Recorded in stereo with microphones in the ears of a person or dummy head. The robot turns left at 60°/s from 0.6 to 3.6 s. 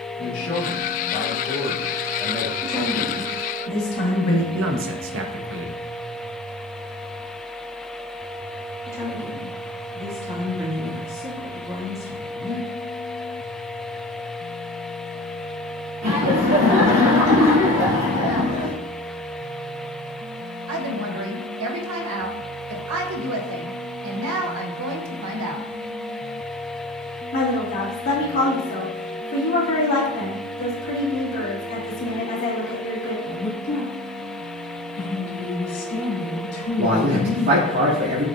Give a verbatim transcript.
and show him my authority and that it's only. This time bring it nonsense, Captain Queen. Tell him. This time bring him a simple one step. I've been wondering every time out if I could do a thing, and now I'm going to find out. My little doves, let me call you so, for you are very like them, those pretty blue birds, at this minute as I look at your good look up. And you stand between. Why, we have to fight hard for every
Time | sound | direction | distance
0.2 | a man speaking | 105° left | 2 m
2.6 | a woman speaking | 175° left | 1.6 m
4.5 | a man speaking | 60° right (ahead or behind) | 0.7 m
8.9 | a woman speaking | 15° right (ahead or behind) | 1.0 m
12.3 | breathing | 10° right (ahead or behind) | 1.1 m
16.0 | laughter | 85° right | 1.9 m
20.7 | a woman speaking | 80° right | 0.9 m
27.3 | a woman speaking | 65° left (ahead or behind) | 1.8 m
33.2 | a woman speaking | 80° left | 1.9 m
36.8 | a man speaking | 55° right (ahead or behind) | 2 m